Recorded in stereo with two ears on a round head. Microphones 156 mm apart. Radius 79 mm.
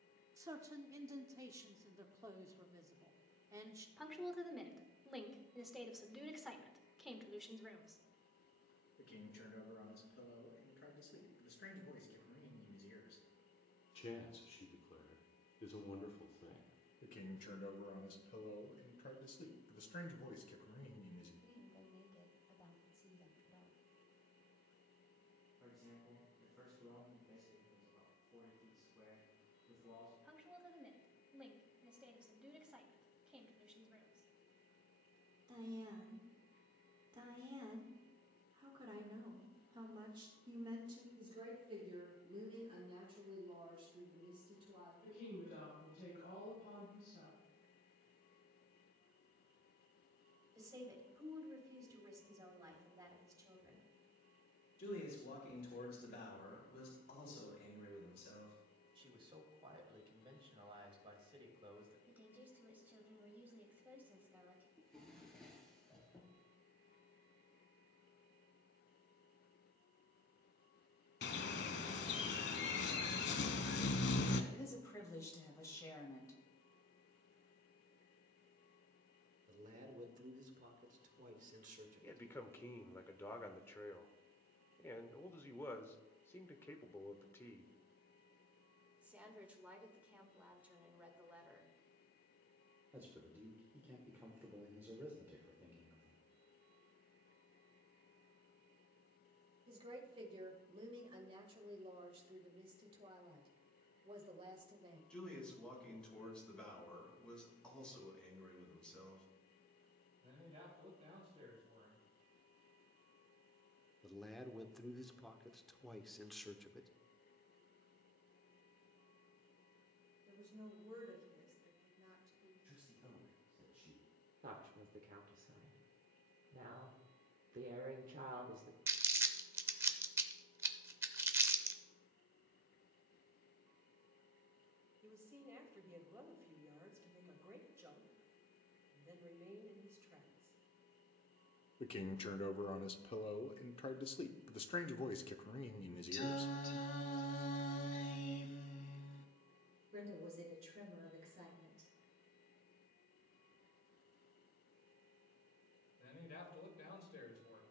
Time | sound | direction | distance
0.4 | a man speaking | 20° right (ahead or behind) | 0.8 m
4.0 | a woman speaking | centre (ahead or behind) | 1.4 m
9.0 | a man speaking | 60° left (ahead or behind) | 5 m
13.9 | a man speaking | 35° left (ahead or behind) | 1.1 m
17.0 | a man speaking | 50° left (ahead or behind) | 1.5 m
21.4 | a woman speaking | 20° left (ahead or behind) | 2.5 m
25.6 | a man speaking | centre (ahead or behind) | 4 m
30.2 | a woman speaking | 5° right (ahead or behind) | 2.5 m
35.5 | a woman speaking | 25° right (ahead or behind) | 1.5 m
41.2 | a woman speaking | 30° right (ahead or behind) | 4.5 m
45.0 | a woman speaking | 50° left (ahead or behind) | 5.5 m
50.5 | a woman speaking | 20° right (ahead or behind) | 3.5 m
54.8 | a man speaking | 55° left (ahead or behind) | 2.5 m
59.0 | a man speaking | 30° right (ahead or behind) | 2.5 m
62.1 | a woman speaking | 10° right (ahead or behind) | 2 m
64.8 | a drawer | 5° left (ahead or behind) | 2.5 m
71.2 | a bird | 65° left (ahead or behind) | 1.0 m
74.5 | a woman speaking | 20° left (ahead or behind) | 2.0 m
79.5 | a man speaking | 45° right (ahead or behind) | 1.7 m
82.0 | a man speaking | 15° left (ahead or behind) | 1.0 m
89.0 | a woman speaking | 10° right (ahead or behind) | 1.6 m
92.9 | a man speaking | 15° right (ahead or behind) | 1.4 m
99.7 | a woman speaking | 30° right (ahead or behind) | 1.9 m
105.1 | a man speaking | 5° left (ahead or behind) | 4 m
110.2 | a man speaking | 35° right (ahead or behind) | 3 m
114.0 | a man speaking | centre (ahead or behind) | 0.9 m
120.3 | a woman speaking | 20° right (ahead or behind) | 5.5 m
122.6 | a man speaking | 10° right (ahead or behind) | 2.5 m
124.4 | a woman speaking | 50° right (ahead or behind) | 1.1 m
128.9 | crumpling | 15° right (ahead or behind) | 0.6 m
135.0 | a woman speaking | 15° right (ahead or behind) | 2.5 m
141.8 | a man speaking | 30° left (ahead or behind) | 0.8 m
146.1 | singing | 50° left (ahead or behind) | 0.9 m
149.9 | a woman speaking | 40° right (ahead or behind) | 5.5 m
156.0 | a man speaking | 60° left (ahead or behind) | 2.5 m